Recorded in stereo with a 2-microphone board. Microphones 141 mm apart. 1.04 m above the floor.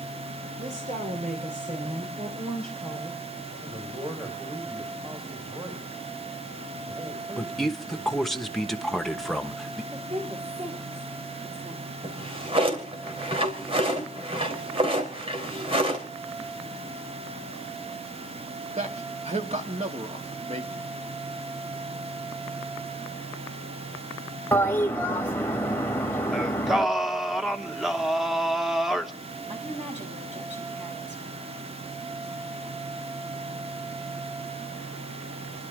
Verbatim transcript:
This star will make us salmon or orange color. Lord, I believe your positive break. But if the courses be departed from, That I have got another offer to make. God on Lars. I can imagine the objection carries.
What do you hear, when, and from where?
0.6 s a woman speaking: 80° right, 3 m; by 3.2 s 45° right (ahead or behind), 3.5 m
3.5 s a man speaking: 30° right (ahead or behind), 4 m
7.4 s a man speaking: centre (ahead or behind), 1.1 m
9.9 s a woman speaking: 50° right (ahead or behind), 3.5 m
12.0 s a drawer: 45° right (ahead or behind), 3 m
18.8 s a man speaking: 50° right (ahead or behind), 1.8 m
24.5 s a toilet flushing: 15° left (ahead or behind), 2 m
26.3 s singing: centre (ahead or behind), 1.0 m
29.5 s a woman speaking: 60° right (ahead or behind), 5.5 m